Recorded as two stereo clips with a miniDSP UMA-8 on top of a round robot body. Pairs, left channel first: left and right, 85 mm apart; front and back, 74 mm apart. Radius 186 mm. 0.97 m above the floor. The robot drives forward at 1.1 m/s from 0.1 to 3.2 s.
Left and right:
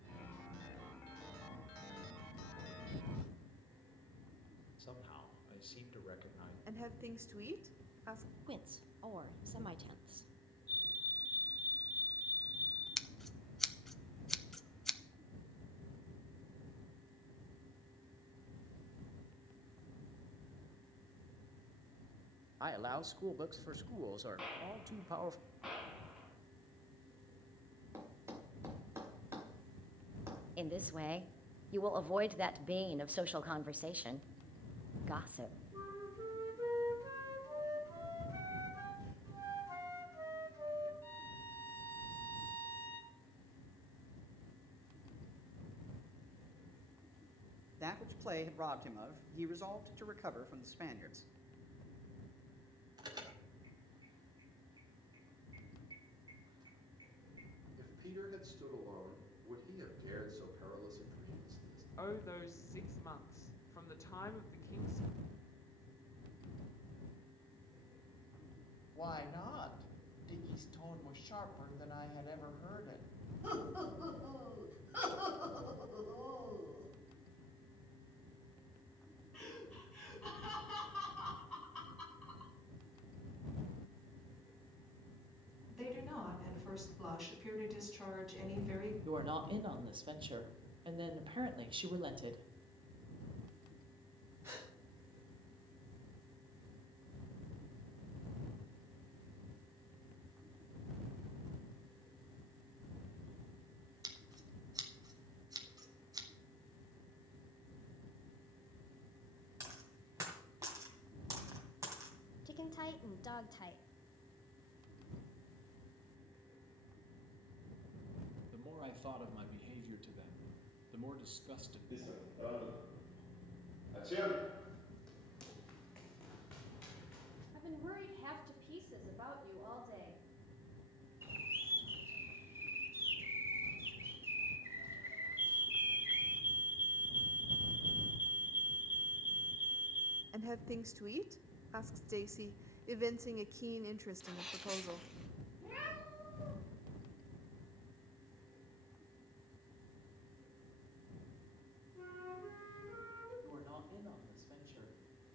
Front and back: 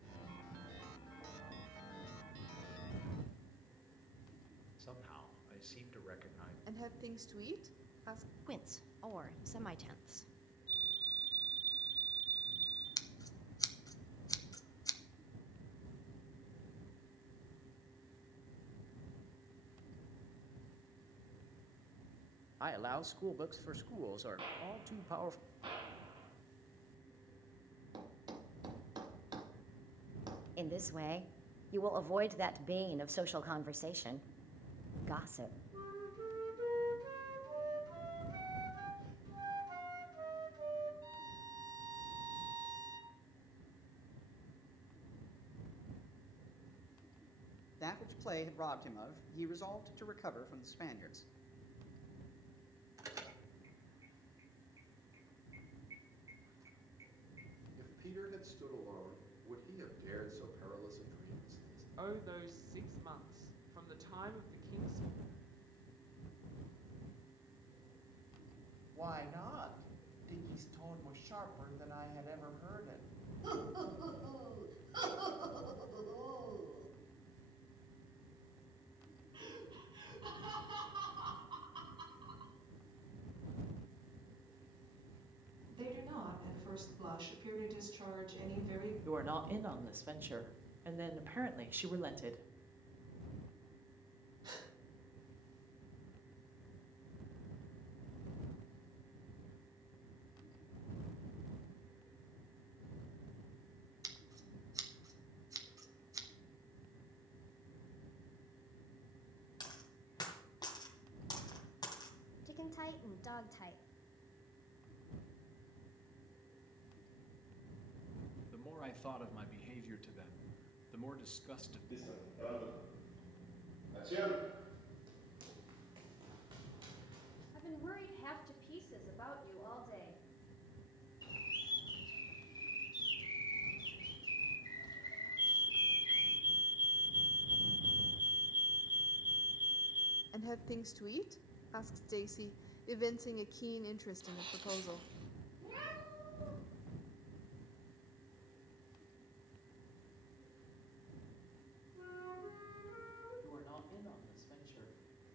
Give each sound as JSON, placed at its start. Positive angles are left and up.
{"t": 4.8, "sound": "a man speaking", "azimuth_deg": 80, "distance_m": 1.5}
{"t": 6.7, "sound": "a woman speaking", "azimuth_deg": -150, "distance_m": 1.1}
{"t": 8.5, "sound": "a woman speaking", "azimuth_deg": -95, "distance_m": 0.8}
{"t": 10.7, "sound": "a fire alarm", "azimuth_deg": -165, "distance_m": 6.0}
{"t": 13.0, "sound": "scissors", "azimuth_deg": 5, "distance_m": 1.0}
{"t": 22.6, "sound": "a man speaking", "azimuth_deg": -135, "distance_m": 0.8}
{"t": 24.4, "sound": "a gunshot", "azimuth_deg": -175, "distance_m": 3.0}
{"t": 27.9, "sound": "a thud", "azimuth_deg": -150, "distance_m": 0.5}
{"t": 30.6, "sound": "a woman speaking", "azimuth_deg": -150, "distance_m": 0.9}
{"t": 35.7, "sound": "a flute", "azimuth_deg": -145, "distance_m": 2.5}
{"t": 41.0, "sound": "a violin", "azimuth_deg": 155, "distance_m": 1.8}
{"t": 47.8, "sound": "a man speaking", "azimuth_deg": -35, "distance_m": 1.2}
{"t": 53.0, "sound": "an alarm", "azimuth_deg": -130, "distance_m": 2.0}
{"t": 57.8, "sound": "a man speaking", "azimuth_deg": -135, "distance_m": 4.0}
{"t": 62.0, "sound": "a woman speaking", "azimuth_deg": 145, "distance_m": 1.5}
{"t": 68.9, "sound": "a woman speaking", "azimuth_deg": 130, "distance_m": 2.0}
{"t": 73.4, "sound": "laughter", "azimuth_deg": -165, "distance_m": 8.0}
{"t": 79.3, "sound": "laughter", "azimuth_deg": 175, "distance_m": 9.0}
{"t": 85.7, "sound": "a woman speaking", "azimuth_deg": 180, "distance_m": 7.5}
{"t": 89.0, "sound": "a woman speaking", "azimuth_deg": -115, "distance_m": 1.6}
{"t": 94.4, "sound": "a gasp", "azimuth_deg": -155, "distance_m": 5.0}
{"t": 104.0, "sound": "scissors", "azimuth_deg": -135, "distance_m": 2.0}
{"t": 109.6, "sound": "a dropped coin", "azimuth_deg": -35, "distance_m": 2.5}
{"t": 112.5, "sound": "a woman speaking", "azimuth_deg": 45, "distance_m": 0.9}
{"t": 118.5, "sound": "a man speaking", "azimuth_deg": -80, "distance_m": 1.6}
{"t": 121.9, "sound": "running footsteps", "azimuth_deg": -40, "distance_m": 1.4}
{"t": 127.5, "sound": "a woman speaking", "azimuth_deg": -50, "distance_m": 2.5}
{"t": 131.2, "sound": "a bird", "azimuth_deg": -30, "distance_m": 2.5}
{"t": 135.4, "sound": "a fire alarm", "azimuth_deg": -140, "distance_m": 1.5}
{"t": 140.3, "sound": "a woman speaking", "azimuth_deg": -35, "distance_m": 0.6}
{"t": 144.2, "sound": "a sneeze", "azimuth_deg": -175, "distance_m": 1.6}
{"t": 145.6, "sound": "a cat meowing", "azimuth_deg": -165, "distance_m": 10.0}
{"t": 151.9, "sound": "a flute", "azimuth_deg": 180, "distance_m": 9.5}
{"t": 153.4, "sound": "a woman speaking", "azimuth_deg": -40, "distance_m": 3.0}